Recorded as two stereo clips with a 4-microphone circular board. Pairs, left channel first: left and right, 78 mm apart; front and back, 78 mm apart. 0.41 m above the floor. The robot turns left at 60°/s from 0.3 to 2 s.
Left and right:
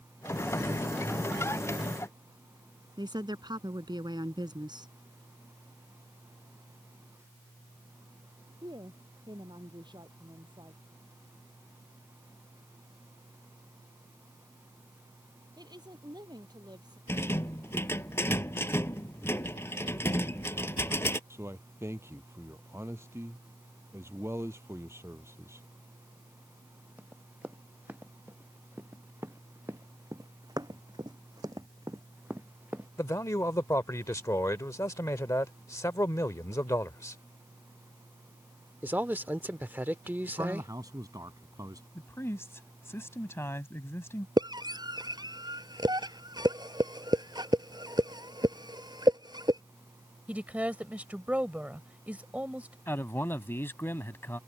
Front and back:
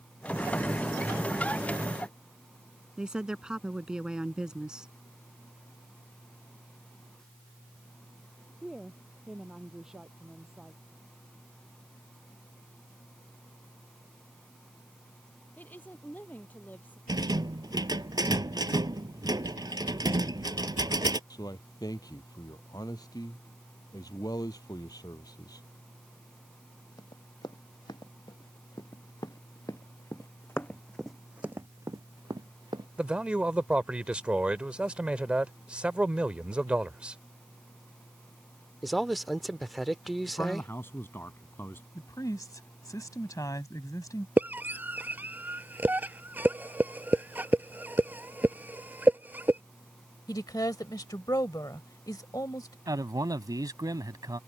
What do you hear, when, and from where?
3.0 s a woman speaking: 100° right
8.6 s a woman speaking: 95° right
15.6 s a woman speaking: 70° right
17.1 s a rattle: 150° left
21.3 s a man speaking: 35° right
27.0 s running footsteps: 20° right; by 32.9 s 160° right
33.0 s a man speaking: 110° left
38.8 s a man speaking: 95° right
40.3 s a man speaking: 60° right
42.0 s a woman speaking: 35° left
44.4 s a scream: 115° right
50.3 s a woman speaking: 20° right
52.9 s a man speaking: 150° left